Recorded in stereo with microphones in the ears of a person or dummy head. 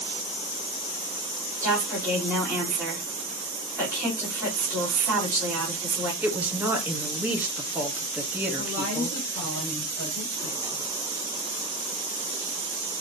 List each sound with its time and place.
1.6 s a woman speaking: 10° right (ahead or behind), 2 m
6.2 s a woman speaking: 10° right (ahead or behind), 0.8 m
8.6 s a woman speaking: 25° right (ahead or behind), 3 m